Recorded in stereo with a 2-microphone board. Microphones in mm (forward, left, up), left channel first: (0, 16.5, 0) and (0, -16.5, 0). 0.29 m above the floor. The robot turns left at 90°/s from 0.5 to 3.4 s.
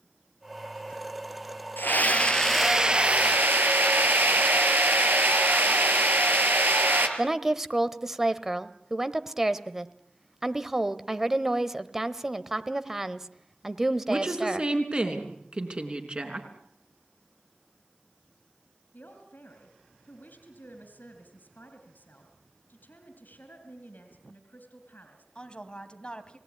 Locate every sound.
1.8 s a scream: 75° left, 5 m; by 7.1 s 75° right, 5 m
7.2 s a woman speaking: 15° right (ahead or behind), 1.0 m
14.1 s a woman speaking: 35° right (ahead or behind), 3.5 m
18.9 s a man speaking: 65° left (ahead or behind), 3 m
25.4 s a woman speaking: 25° left (ahead or behind), 2.5 m